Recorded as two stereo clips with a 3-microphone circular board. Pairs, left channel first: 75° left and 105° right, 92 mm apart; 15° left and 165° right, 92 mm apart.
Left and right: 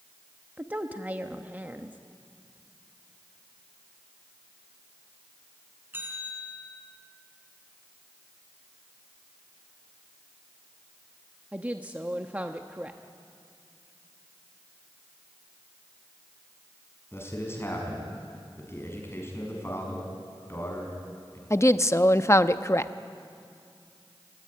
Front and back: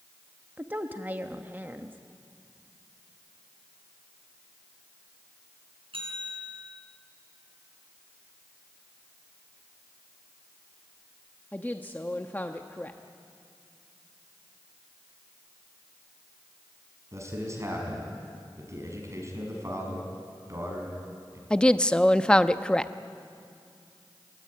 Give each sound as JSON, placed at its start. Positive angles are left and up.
{"t": 0.6, "sound": "a woman speaking", "azimuth_deg": -140, "distance_m": 0.8}
{"t": 5.9, "sound": "a bell", "azimuth_deg": -175, "distance_m": 4.0}
{"t": 11.5, "sound": "a woman speaking", "azimuth_deg": -40, "distance_m": 0.8}
{"t": 17.1, "sound": "a man speaking", "azimuth_deg": 135, "distance_m": 5.0}
{"t": 21.5, "sound": "a woman speaking", "azimuth_deg": 85, "distance_m": 0.6}